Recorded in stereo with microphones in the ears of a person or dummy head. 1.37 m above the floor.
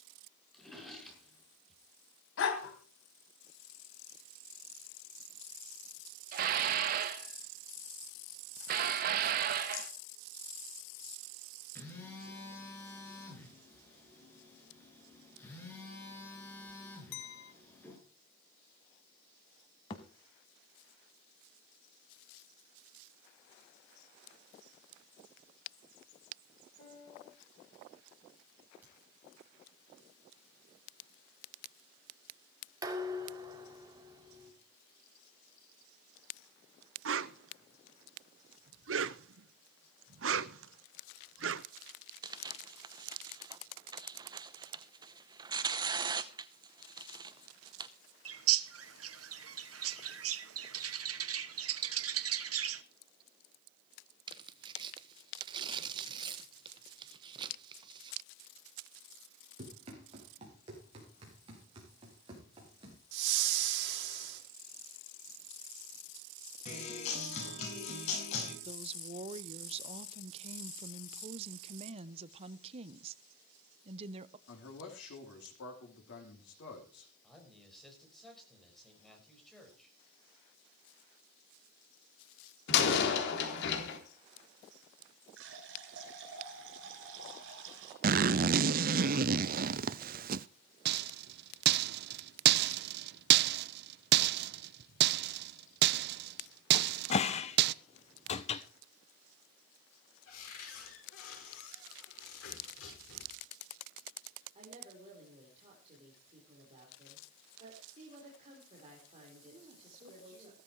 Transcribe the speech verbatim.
Warriors often came from imposing commands upon kings, and in their... On her left shoulder sparkled the diamond studs. I'm the assistant sexton at Saint Matthew's Church. But see what a comfort I find it to scribble to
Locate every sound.
0.5 s a drawer: centre (ahead or behind), 6 m
2.4 s a dog barking: 75° left (ahead or behind), 3.5 m
6.3 s dishes clattering: 45° right (ahead or behind), 0.8 m
9.7 s a rattle: 55° left (ahead or behind), 6.5 m
11.8 s a phone buzzing: 15° left (ahead or behind), 7 m
17.1 s a clink: 75° left (ahead or behind), 1.5 m
19.9 s a thud: 20° left (ahead or behind), 1.3 m
26.8 s a piano: 75° left (ahead or behind), 7.5 m
28.8 s a crack: 10° right (ahead or behind), 8.5 m
32.8 s dishes clattering: 25° right (ahead or behind), 2.5 m
37.0 s a whoosh: 65° right (ahead or behind), 0.7 m
42.2 s tearing paper: 25° right (ahead or behind), 0.9 m
48.2 s a bird: 70° right (ahead or behind), 1.2 m
54.3 s tearing paper: 30° right (ahead or behind), 1.4 m
59.6 s running footsteps: 40° right (ahead or behind), 6 m; by 63.0 s 30° right (ahead or behind), 7 m
63.1 s a whoosh: 70° right (ahead or behind), 3.5 m
66.7 s a guitar: 40° left (ahead or behind), 7.5 m
68.7 s a woman speaking: 35° right (ahead or behind), 0.9 m
74.5 s a man speaking: 65° left (ahead or behind), 3.5 m
77.2 s a man speaking: 5° left (ahead or behind), 6.5 m
82.7 s a door slam: 65° left (ahead or behind), 3 m
85.4 s a running tap: 75° right (ahead or behind), 6 m
88.0 s a zipper: 40° right (ahead or behind), 0.5 m
90.8 s a rattle: 60° right (ahead or behind), 0.7 m
96.7 s a cupboard door: 35° left (ahead or behind), 1.0 m
100.3 s a cupboard door: 85° left, 6 m
104.5 s a woman speaking: 35° right (ahead or behind), 4.5 m
109.5 s a woman speaking: 35° right (ahead or behind), 3.5 m